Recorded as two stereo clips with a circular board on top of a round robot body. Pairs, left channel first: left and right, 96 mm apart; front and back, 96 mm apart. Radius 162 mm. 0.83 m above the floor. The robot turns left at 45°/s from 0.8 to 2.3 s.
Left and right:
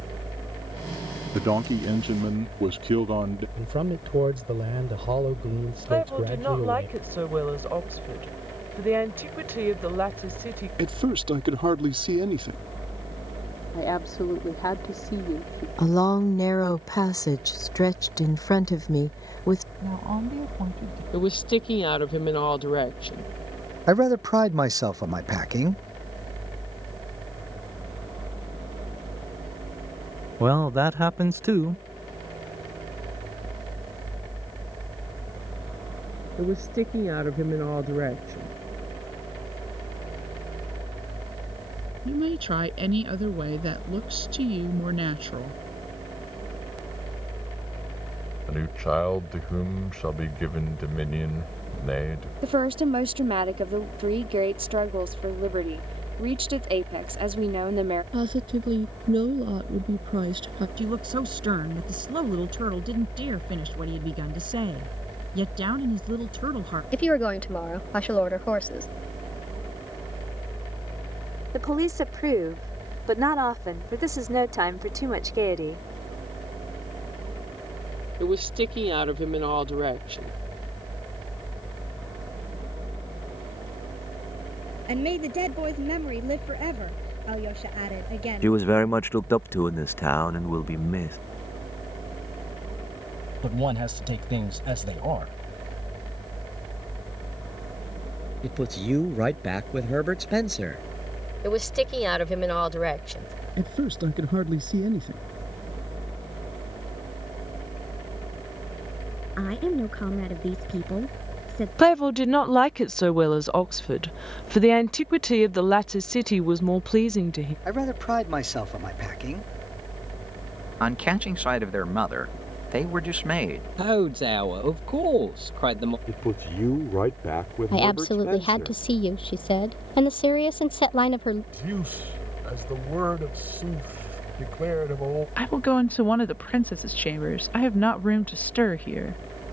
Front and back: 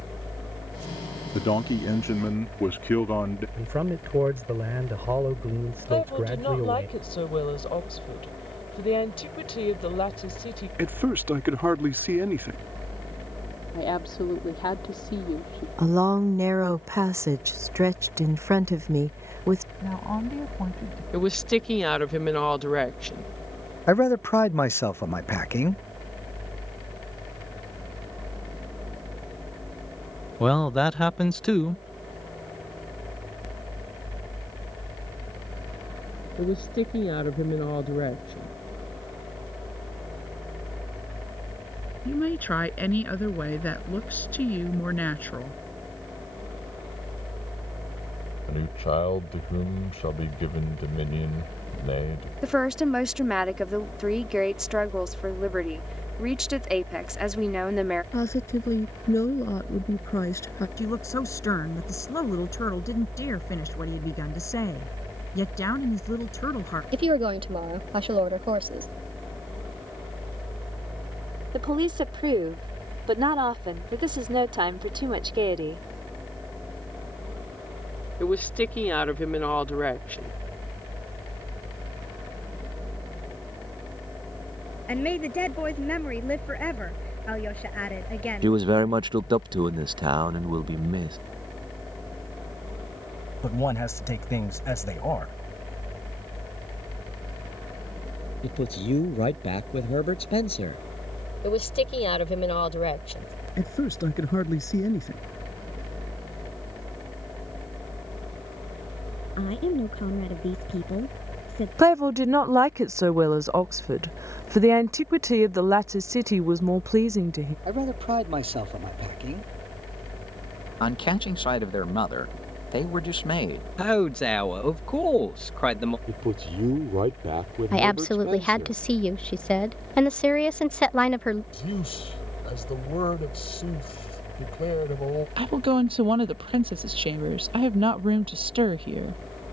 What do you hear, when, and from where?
1.3 s a man speaking: 25° right; by 3.5 s 70° right
3.6 s a man speaking: 115° right
5.9 s a woman speaking: 20° right
10.8 s a man speaking: 110° right
13.7 s a woman speaking: 40° left
15.8 s a woman speaking: 130° left
19.8 s a woman speaking: 80° right
21.1 s a woman speaking: 85° left
23.9 s a man speaking: 55° right
30.4 s a man speaking: 75° right
36.4 s a woman speaking: 35° right
42.0 s a woman speaking: 70° right
48.5 s a man speaking: 5° left
52.4 s a woman speaking: 95° right
58.1 s a woman speaking: 60° right
60.8 s a woman speaking: 55° right
66.9 s a woman speaking: 165° left
71.5 s a woman speaking: 145° right
78.2 s a woman speaking: 75° right
84.9 s a woman speaking: 75° right
88.4 s a man speaking: 150° left
93.4 s a man speaking: 60° right
98.4 s a man speaking: straight ahead
101.4 s a woman speaking: straight ahead
103.6 s a man speaking: 55° right
109.4 s a woman speaking: 5° left
111.8 s a woman speaking: 170° left
117.7 s a man speaking: 175° right
120.8 s a man speaking: 15° right
123.8 s a man speaking: 80° right
126.1 s a man speaking: 155° left
127.7 s a woman speaking: 80° left
131.5 s a man speaking: 20° right
135.4 s a woman speaking: 165° left